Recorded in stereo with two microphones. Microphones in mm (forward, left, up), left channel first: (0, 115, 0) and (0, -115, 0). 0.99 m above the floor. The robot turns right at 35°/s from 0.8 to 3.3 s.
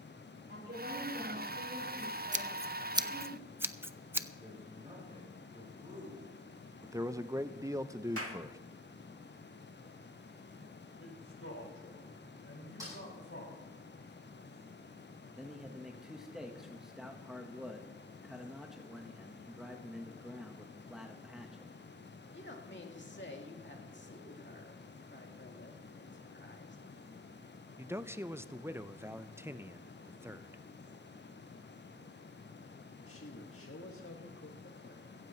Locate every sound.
0.5 s a woman speaking: 125° right, 8.5 m; by 3.3 s 40° right, 8.5 m
2.3 s scissors: 35° right (ahead or behind), 0.5 m; by 4.3 s 10° right (ahead or behind), 0.5 m
4.4 s a man speaking: 25° right (ahead or behind), 6 m
6.8 s a man speaking: 15° right (ahead or behind), 0.5 m
8.2 s a clap: 80° right, 1.8 m
11.0 s a man speaking: 65° left (ahead or behind), 4.5 m
12.8 s a snare drum: 15° right (ahead or behind), 8 m
15.4 s a man speaking: centre (ahead or behind), 1.1 m
22.3 s a woman speaking: 55° left (ahead or behind), 2 m
27.8 s a man speaking: 10° right (ahead or behind), 0.5 m
33.0 s a man speaking: 70° left (ahead or behind), 1.5 m